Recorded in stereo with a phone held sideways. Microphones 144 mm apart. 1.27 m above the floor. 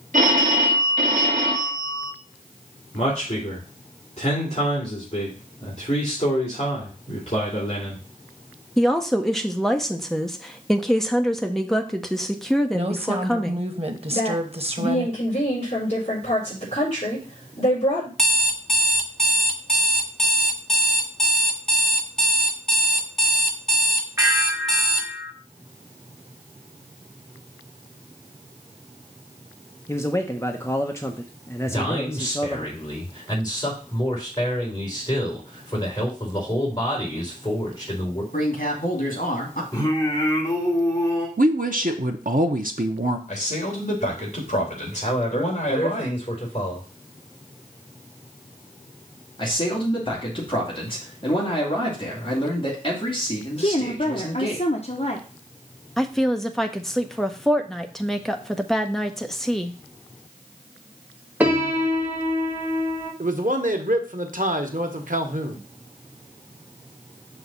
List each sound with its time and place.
0.1 s a phone ringing: 65° right (ahead or behind), 1.3 m
2.9 s a man speaking: 50° left (ahead or behind), 2.5 m
8.8 s a woman speaking: 5° left (ahead or behind), 0.9 m
12.7 s a woman speaking: 45° right (ahead or behind), 1.0 m
14.1 s a woman speaking: 45° left (ahead or behind), 4 m
18.2 s an alarm clock: 5° left (ahead or behind), 1.1 m
24.2 s a bell: 20° right (ahead or behind), 0.8 m
29.9 s a man speaking: 20° left (ahead or behind), 0.8 m
31.7 s a man speaking: 30° left (ahead or behind), 3.5 m
38.3 s a man speaking: 70° left (ahead or behind), 2.5 m
39.7 s singing: 25° left (ahead or behind), 1.8 m
41.4 s a woman speaking: 70° right (ahead or behind), 0.7 m
43.3 s a man speaking: 55° left (ahead or behind), 3 m
45.0 s a man speaking: 45° left (ahead or behind), 4.5 m
49.4 s a man speaking: 35° left (ahead or behind), 2 m
53.6 s a woman speaking: 50° left (ahead or behind), 0.9 m
56.0 s a woman speaking: 5° left (ahead or behind), 0.8 m
61.4 s a piano: 10° right (ahead or behind), 2 m
63.2 s a man speaking: 65° right (ahead or behind), 1.2 m